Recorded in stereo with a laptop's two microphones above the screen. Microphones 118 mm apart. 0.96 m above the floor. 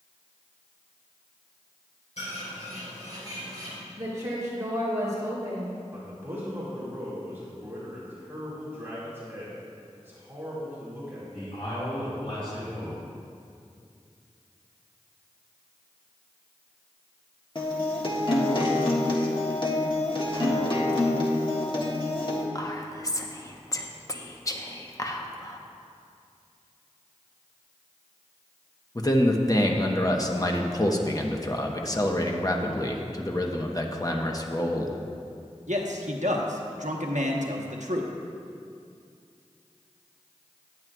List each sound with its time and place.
2.2 s a bird: 65° left (ahead or behind), 3.5 m
4.0 s a woman speaking: 30° right (ahead or behind), 3.5 m
5.9 s a man speaking: 20° right (ahead or behind), 2 m
11.3 s a man speaking: 50° left (ahead or behind), 3.5 m
17.6 s a guitar: 45° left (ahead or behind), 1.4 m
22.6 s whispering: 30° left (ahead or behind), 0.9 m
28.9 s a man speaking: 30° left (ahead or behind), 1.0 m
35.7 s a man speaking: 80° right, 1.1 m